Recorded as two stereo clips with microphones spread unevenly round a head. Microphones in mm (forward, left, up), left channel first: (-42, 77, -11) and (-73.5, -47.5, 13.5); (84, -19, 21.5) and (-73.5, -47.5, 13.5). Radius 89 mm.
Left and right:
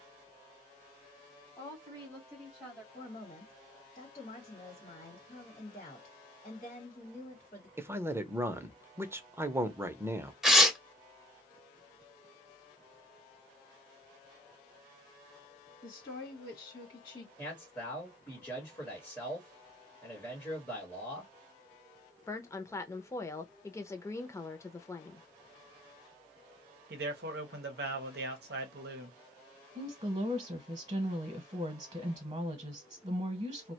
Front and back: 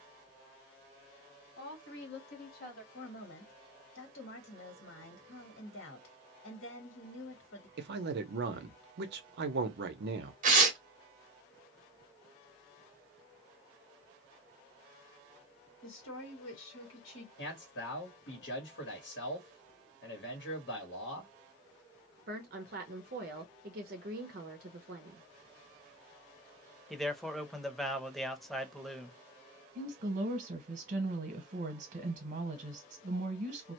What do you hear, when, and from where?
1.6 s a woman speaking: 15° left, 1.5 m; by 2.8 s 25° right, 1.3 m
2.9 s a woman speaking: 20° left, 1.4 m
7.8 s a man speaking: straight behind, 0.6 m
10.4 s tearing paper: 175° right, 0.8 m
15.8 s a woman speaking: 25° left, 1.2 m
17.4 s a man speaking: 5° left, 1.2 m
22.3 s a woman speaking: 145° left, 0.5 m
26.9 s a man speaking: 80° right, 0.7 m
29.8 s a woman speaking: 150° right, 1.1 m